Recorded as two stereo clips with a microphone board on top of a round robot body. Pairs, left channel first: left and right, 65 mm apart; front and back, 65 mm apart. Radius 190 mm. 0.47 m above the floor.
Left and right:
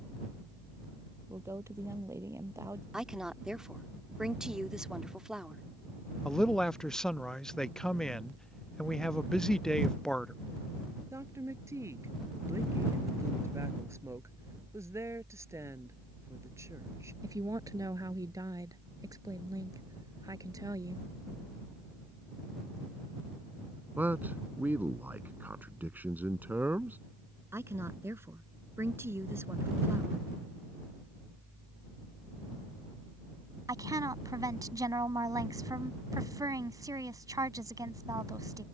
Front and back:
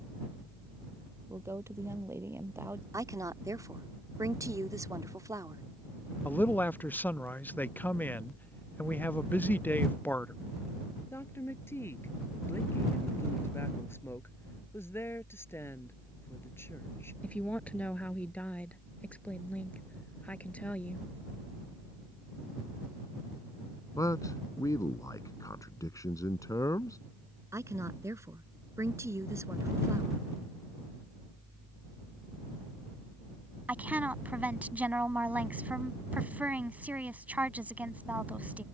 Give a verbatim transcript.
will go to the young lady and bow. I cannot, therefore, bring to you this wonderful flower. A little after sunrise, they come in, and we have a busy day of barter. Doctor McTeague, blinking in the blue tobacco smoke, was there to stand for the church. If you want to know how he died, explained Link, I can tell you. But we like contradictions in terms. I cannot, therefore, bring to you this wonderful flower. I cannot prevent General Marlanx from preferring serious charges against Baldostic.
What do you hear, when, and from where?
1.3 s a woman speaking: 135° right; by 2.8 s 130° right
2.9 s a woman speaking: 170° right
6.2 s a man speaking: 15° left
11.1 s a woman speaking: 50° right
17.2 s a woman speaking: 70° right
24.0 s a man speaking: 30° right
27.5 s a woman speaking: 140° right
33.7 s a woman speaking: 115° right